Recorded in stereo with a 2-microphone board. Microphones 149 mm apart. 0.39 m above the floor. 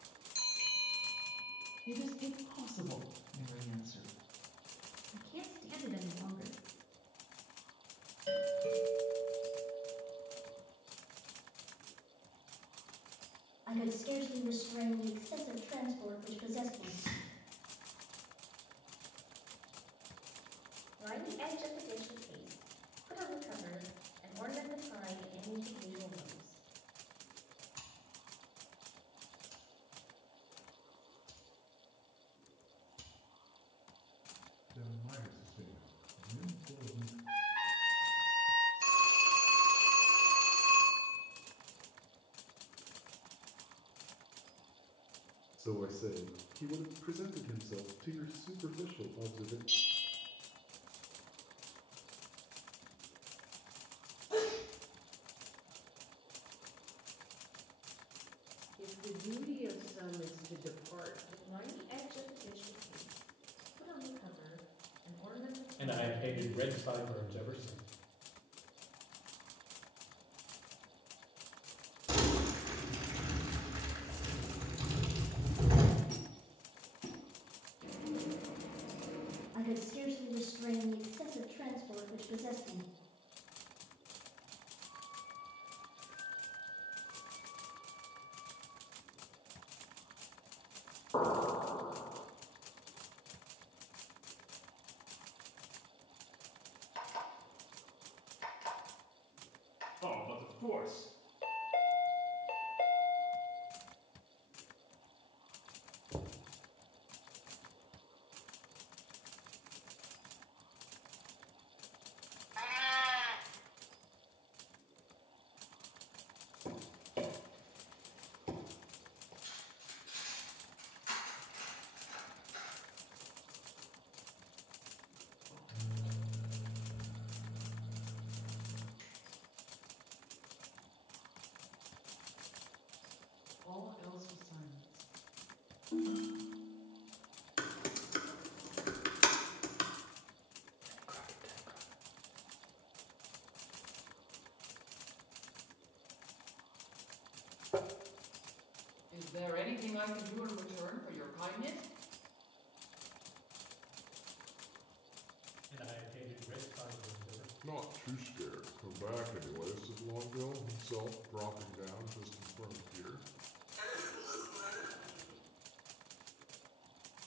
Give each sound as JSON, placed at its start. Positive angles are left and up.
{"t": 0.3, "sound": "a bell", "side_deg": 80, "distance_m": 2.0}
{"t": 1.9, "sound": "a woman speaking", "side_deg": 65, "distance_m": 1.6}
{"t": 5.1, "sound": "a woman speaking", "side_deg": -20, "distance_m": 1.8}
{"t": 8.3, "sound": "a doorbell", "side_deg": 40, "distance_m": 1.6}
{"t": 13.7, "sound": "a woman speaking", "side_deg": -40, "distance_m": 2.0}
{"t": 16.8, "sound": "a whoosh", "side_deg": -20, "distance_m": 3.0}
{"t": 21.0, "sound": "a woman speaking", "side_deg": -15, "distance_m": 2.5}
{"t": 27.8, "sound": "scissors", "side_deg": -25, "distance_m": 1.3}
{"t": 34.7, "sound": "a man speaking", "side_deg": -55, "distance_m": 2.5}
{"t": 37.3, "sound": "a trumpet", "side_deg": -10, "distance_m": 3.0}
{"t": 38.8, "sound": "a phone ringing", "side_deg": -60, "distance_m": 2.0}
{"t": 45.6, "sound": "a man speaking", "side_deg": -20, "distance_m": 1.1}
{"t": 49.7, "sound": "a bell", "side_deg": 50, "distance_m": 3.0}
{"t": 54.3, "sound": "a sneeze", "side_deg": 35, "distance_m": 1.7}
{"t": 58.8, "sound": "a woman speaking", "side_deg": -10, "distance_m": 1.2}
{"t": 61.5, "sound": "a woman speaking", "side_deg": 40, "distance_m": 2.5}
{"t": 65.8, "sound": "a man speaking", "side_deg": 45, "distance_m": 1.5}
{"t": 72.1, "sound": "crumpling", "side_deg": -30, "distance_m": 2.5}
{"t": 76.1, "sound": "a squeak", "side_deg": 65, "distance_m": 2.0}
{"t": 77.8, "sound": "dishes clattering", "side_deg": 80, "distance_m": 3.0}
{"t": 79.5, "sound": "a woman speaking", "side_deg": -45, "distance_m": 2.5}
{"t": 84.8, "sound": "a flute", "side_deg": 40, "distance_m": 2.0}
{"t": 91.1, "sound": "an explosion", "side_deg": 30, "distance_m": 0.8}
{"t": 97.0, "sound": "an alarm clock", "side_deg": 75, "distance_m": 1.8}
{"t": 100.0, "sound": "a man speaking", "side_deg": 60, "distance_m": 3.5}
{"t": 101.4, "sound": "a chime", "side_deg": 55, "distance_m": 0.5}
{"t": 106.1, "sound": "knocking", "side_deg": -25, "distance_m": 0.5}
{"t": 112.6, "sound": "a cat meowing", "side_deg": -10, "distance_m": 0.6}
{"t": 116.7, "sound": "tapping", "side_deg": -75, "distance_m": 1.9}
{"t": 119.4, "sound": "cutlery clinking", "side_deg": 70, "distance_m": 2.5}
{"t": 125.5, "sound": "a microwave", "side_deg": 35, "distance_m": 0.7}
{"t": 129.0, "sound": "a finger snap", "side_deg": 35, "distance_m": 3.0}
{"t": 133.6, "sound": "a woman speaking", "side_deg": 65, "distance_m": 2.5}
{"t": 135.9, "sound": "a ringtone", "side_deg": 40, "distance_m": 0.6}
{"t": 137.6, "sound": "typing on a keyboard", "side_deg": 70, "distance_m": 0.6}
{"t": 138.9, "sound": "a squeak", "side_deg": 80, "distance_m": 3.0}
{"t": 140.8, "sound": "whispering", "side_deg": -15, "distance_m": 1.2}
{"t": 147.7, "sound": "crumpling", "side_deg": -15, "distance_m": 0.6}
{"t": 149.1, "sound": "a woman speaking", "side_deg": 50, "distance_m": 2.0}
{"t": 155.7, "sound": "a man speaking", "side_deg": 0, "distance_m": 2.5}
{"t": 157.6, "sound": "a man speaking", "side_deg": 0, "distance_m": 0.8}
{"t": 163.8, "sound": "a cough", "side_deg": -55, "distance_m": 2.0}